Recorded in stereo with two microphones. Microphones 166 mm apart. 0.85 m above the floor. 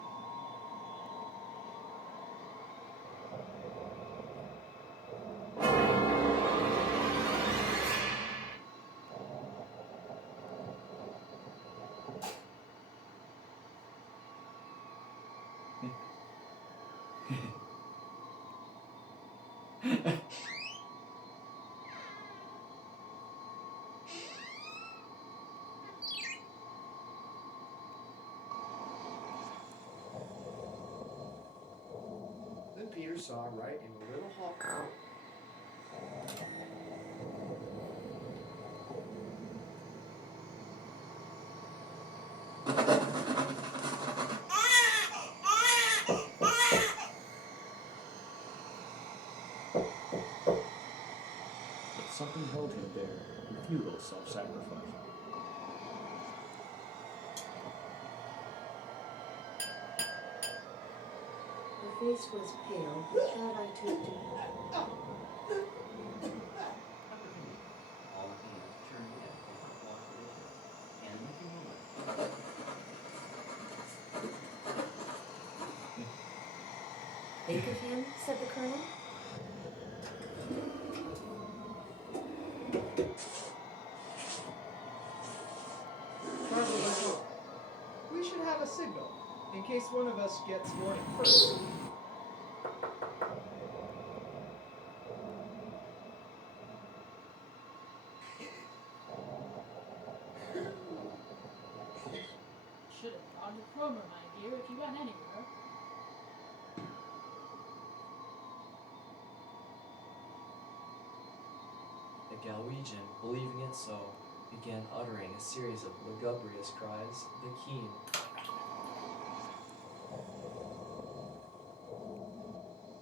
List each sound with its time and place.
5.6 s a chime: 25° left (ahead or behind), 2.5 m
12.2 s dishes clattering: 35° left (ahead or behind), 1.6 m
15.8 s laughter: 5° right (ahead or behind), 0.8 m
20.3 s a squeak: 50° left (ahead or behind), 0.9 m
26.0 s a ringtone: 50° left (ahead or behind), 0.7 m
32.7 s a man speaking: 35° left (ahead or behind), 1.2 m
34.6 s a clink: 10° left (ahead or behind), 0.6 m
36.2 s a microwave: 25° right (ahead or behind), 0.6 m
42.7 s writing: 25° right (ahead or behind), 0.6 m
44.5 s a baby crying: 5° right (ahead or behind), 1.6 m
46.1 s knocking: 45° left (ahead or behind), 2.5 m
52.0 s a man speaking: 20° right (ahead or behind), 0.6 m
57.4 s chewing: 35° left (ahead or behind), 2 m
59.6 s a clink: 15° left (ahead or behind), 1.2 m
61.8 s a woman speaking: 25° left (ahead or behind), 2.5 m
63.1 s a shout: 45° left (ahead or behind), 3 m
67.1 s a man speaking: 60° left (ahead or behind), 1.4 m
72.0 s writing: 35° left (ahead or behind), 0.9 m
76.0 s laughter: 65° left (ahead or behind), 3 m
77.5 s a woman speaking: 5° right (ahead or behind), 1.2 m
80.0 s a drawer: 55° left (ahead or behind), 3 m
83.2 s a zipper: 15° left (ahead or behind), 2 m
86.5 s a woman speaking: 50° left (ahead or behind), 1.3 m
90.6 s a bird: 70° left (ahead or behind), 0.5 m
92.6 s knocking: 55° left (ahead or behind), 1.0 m
98.2 s a gasp: 70° left (ahead or behind), 1.6 m
102.9 s a woman speaking: 40° left (ahead or behind), 2 m
106.8 s an explosion: 15° left (ahead or behind), 0.7 m
112.3 s a man speaking: 70° left (ahead or behind), 2.5 m
118.1 s a splash: 65° left (ahead or behind), 1.2 m